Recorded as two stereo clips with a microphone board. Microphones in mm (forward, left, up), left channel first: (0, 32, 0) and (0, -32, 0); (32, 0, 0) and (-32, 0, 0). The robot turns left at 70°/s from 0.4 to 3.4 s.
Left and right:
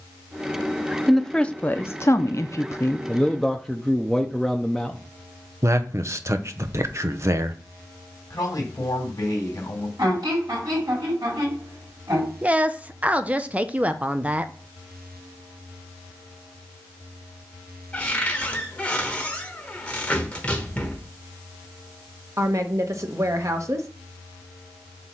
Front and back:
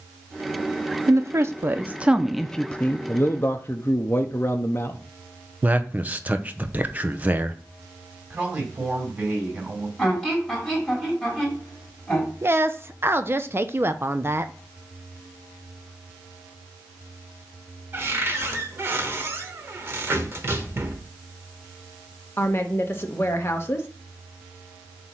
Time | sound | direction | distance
1.1 | a woman speaking | 175° right | 0.6 m
3.1 | a man speaking | 30° left | 0.7 m
5.6 | a man speaking | 120° right | 0.8 m
8.3 | a man speaking | 120° left | 3.5 m
10.0 | a squeak | 75° right | 4 m
12.4 | a woman speaking | 150° right | 0.5 m
17.9 | a cupboard door | 150° left | 1.2 m
22.4 | a woman speaking | 50° right | 1.0 m